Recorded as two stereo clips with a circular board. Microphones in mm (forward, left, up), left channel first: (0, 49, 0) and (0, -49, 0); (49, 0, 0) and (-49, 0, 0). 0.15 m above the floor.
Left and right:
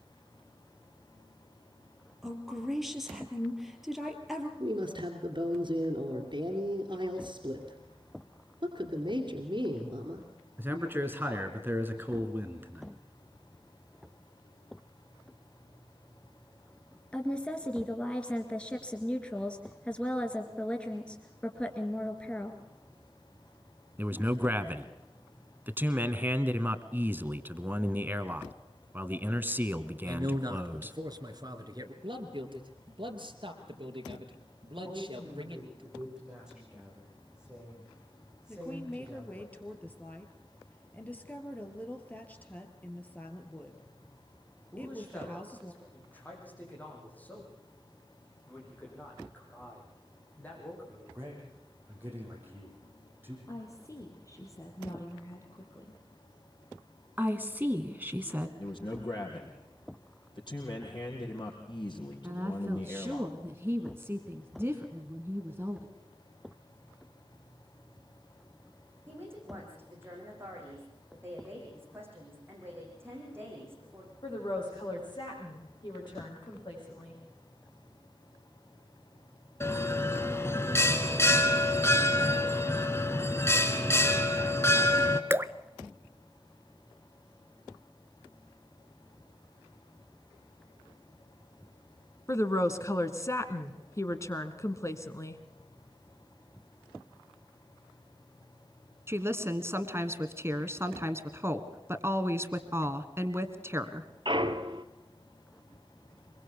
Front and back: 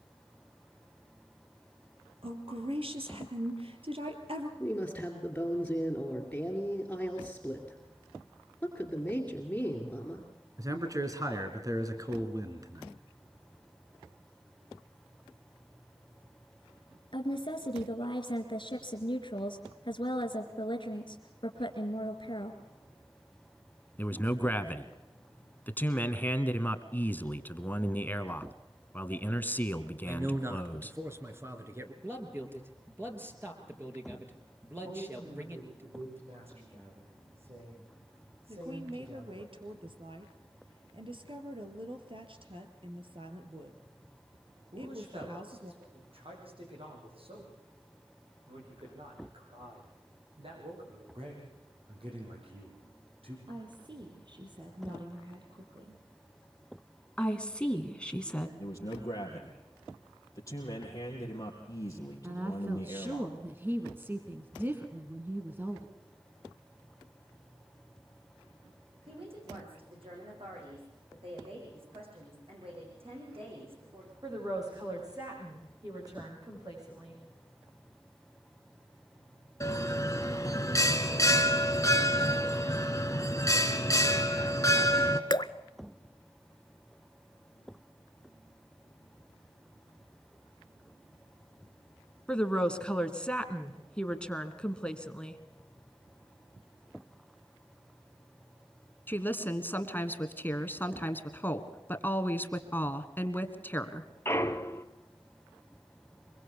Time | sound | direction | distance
2.2 | a woman speaking | straight behind | 3 m
4.6 | a woman speaking | 75° right | 2.5 m
10.6 | a man speaking | 150° right | 2 m
17.1 | a woman speaking | 10° left | 2 m
24.0 | a man speaking | 50° right | 1.1 m
30.0 | a man speaking | 120° right | 2.5 m
32.0 | a man speaking | 115° right | 3.5 m
34.8 | a man speaking | 175° right | 9 m
38.5 | a woman speaking | 160° left | 3 m
44.7 | a man speaking | 165° left | 7.5 m
51.1 | a man speaking | 160° right | 7 m
53.5 | a woman speaking | 145° left | 3 m
57.2 | a woman speaking | 60° right | 1.3 m
58.6 | a man speaking | 55° left | 4 m
62.2 | a woman speaking | 130° right | 1.3 m
69.1 | a woman speaking | 160° right | 10 m
74.2 | a woman speaking | 130° left | 10 m
79.6 | a bell | 40° left | 1.4 m
85.3 | dripping | 30° right | 0.5 m
92.3 | a woman speaking | 70° left | 1.4 m
99.1 | a woman speaking | 55° right | 1.4 m
104.2 | a clunk | 65° right | 1.0 m